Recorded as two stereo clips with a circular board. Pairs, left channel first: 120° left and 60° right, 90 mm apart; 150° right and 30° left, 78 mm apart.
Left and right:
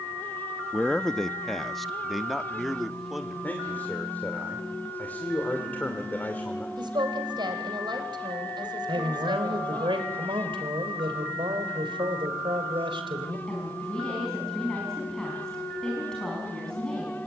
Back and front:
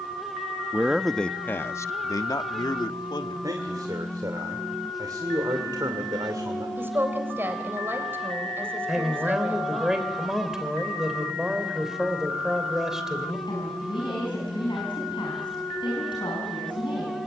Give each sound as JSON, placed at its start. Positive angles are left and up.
{"t": 0.7, "sound": "a man speaking", "azimuth_deg": 55, "distance_m": 0.6}
{"t": 3.4, "sound": "a man speaking", "azimuth_deg": 55, "distance_m": 2.0}
{"t": 6.8, "sound": "a woman speaking", "azimuth_deg": -30, "distance_m": 3.0}
{"t": 8.9, "sound": "a man speaking", "azimuth_deg": -55, "distance_m": 3.0}
{"t": 13.5, "sound": "a woman speaking", "azimuth_deg": -155, "distance_m": 5.0}